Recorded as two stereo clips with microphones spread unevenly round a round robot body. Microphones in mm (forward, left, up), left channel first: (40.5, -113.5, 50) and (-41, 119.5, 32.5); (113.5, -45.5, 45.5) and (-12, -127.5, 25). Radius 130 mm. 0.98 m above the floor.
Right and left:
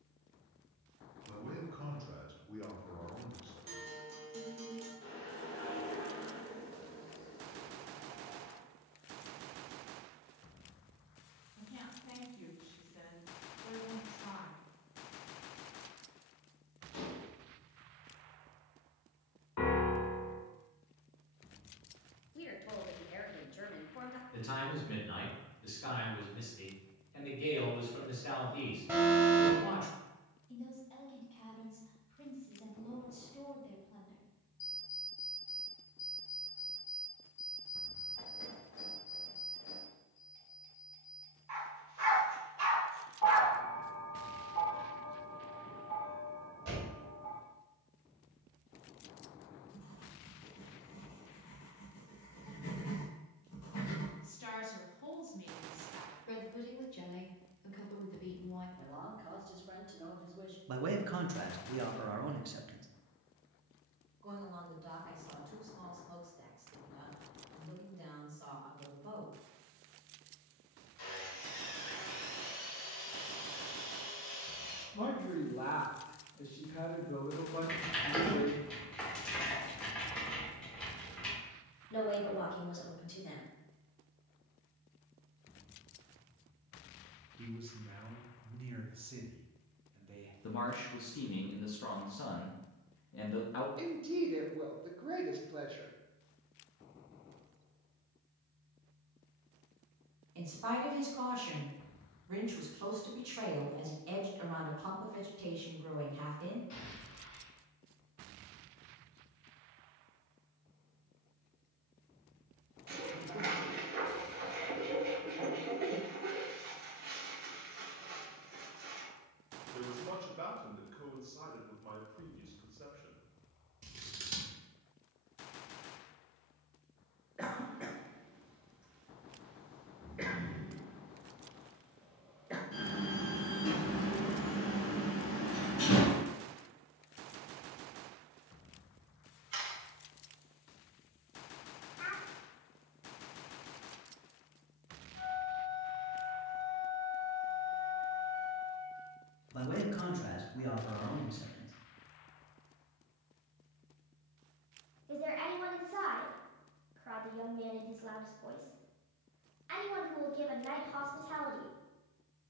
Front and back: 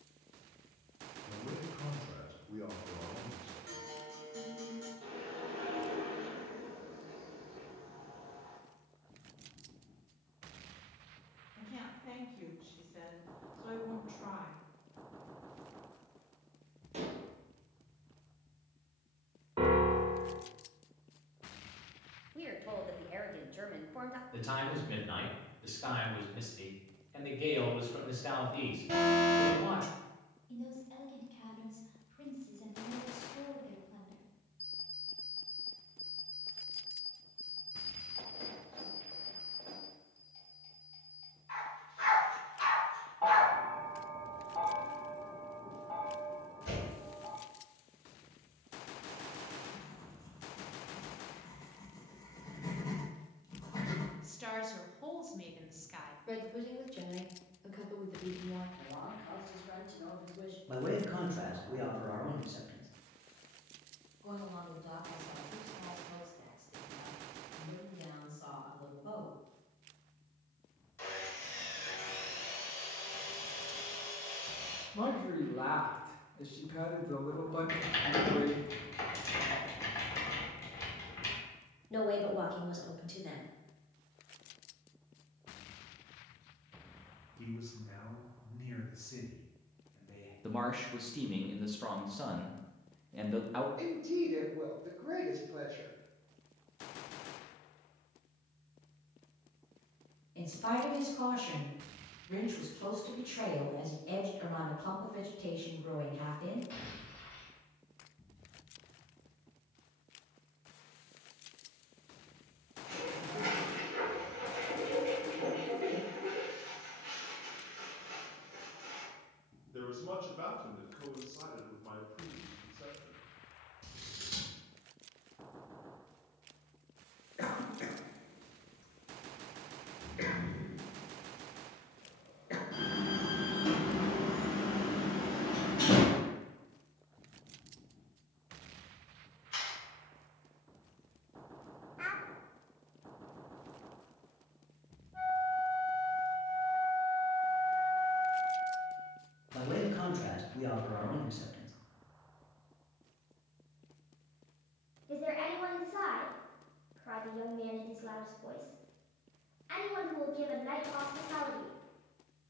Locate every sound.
1.2 s a man speaking: 145° left, 1.4 m; by 3.9 s 65° right, 1.2 m
3.7 s a guitar: 175° left, 0.6 m
5.0 s a whoosh: 95° right, 0.7 m
11.6 s a woman speaking: 55° right, 1.3 m
16.9 s dishes clattering: 95° right, 0.5 m
19.6 s a piano: 85° right, 0.6 m
22.4 s a woman speaking: 85° right, 0.6 m
24.3 s a man speaking: 35° right, 1.8 m
28.9 s an alarm: 175° right, 0.7 m
30.5 s a woman speaking: 5° right, 1.4 m
34.6 s an alarm clock: 40° right, 1.8 m
41.5 s a dog barking: 80° left, 1.6 m
43.2 s a bell: 60° right, 1.9 m
46.6 s a door slam: 80° left, 1.7 m
49.7 s writing: 35° right, 0.8 m
54.2 s a woman speaking: 60° right, 0.9 m
56.3 s a woman speaking: 55° right, 1.9 m
58.8 s a man speaking: 50° left, 0.9 m
60.7 s a man speaking: 135° left, 0.6 m
64.2 s a woman speaking: 70° left, 1.5 m
71.0 s sawing: 40° right, 1.5 m
74.9 s a man speaking: 20° right, 1.0 m
77.7 s typing on a keyboard: 5° left, 0.6 m
81.9 s a woman speaking: 60° right, 1.8 m
87.4 s a man speaking: 100° left, 0.6 m
90.4 s a man speaking: 65° right, 0.5 m
93.8 s a woman speaking: 165° left, 0.6 m
100.3 s a woman speaking: 85° left, 1.4 m
106.7 s an explosion: 50° right, 1.5 m
112.9 s dishes clattering: 165° left, 0.5 m
119.7 s a man speaking: 145° left, 1.1 m
123.8 s scissors: 170° left, 0.5 m
127.4 s a cough: 25° left, 0.7 m
132.7 s a door slam: 35° right, 1.0 m
139.5 s a camera shutter: 65° left, 1.2 m
142.0 s a child speaking: 65° right, 0.6 m
145.1 s a flute: 70° right, 1.0 m
149.5 s a man speaking: 20° right, 1.4 m
155.1 s a woman speaking: 80° left, 0.7 m